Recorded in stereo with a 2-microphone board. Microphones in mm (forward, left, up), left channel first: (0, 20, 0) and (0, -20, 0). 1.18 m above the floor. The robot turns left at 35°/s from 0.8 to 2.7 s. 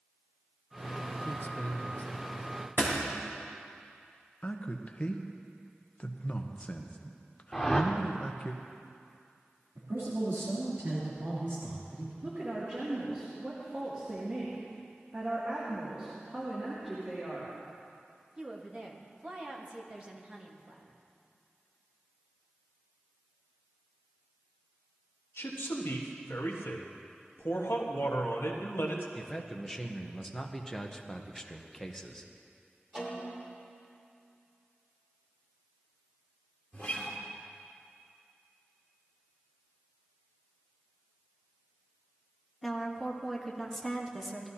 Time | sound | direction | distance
1.2 | a man speaking | 65° left | 0.7 m
2.8 | a door slam | 60° right (ahead or behind) | 3.5 m
4.4 | a man speaking | 30° left (ahead or behind) | 0.9 m
7.5 | a whoosh | 5° left (ahead or behind) | 1.2 m
9.8 | a man speaking | 80° right | 3 m
12.2 | a woman speaking | 40° right (ahead or behind) | 2.5 m
18.4 | a woman speaking | 30° right (ahead or behind) | 1.4 m
25.4 | a man speaking | 75° left (ahead or behind) | 1.3 m
29.1 | a man speaking | 15° left (ahead or behind) | 0.9 m
33.0 | a snare drum | 25° right (ahead or behind) | 3.5 m
36.7 | a guitar | 35° left (ahead or behind) | 1.5 m
42.6 | a woman speaking | 5° left (ahead or behind) | 1.2 m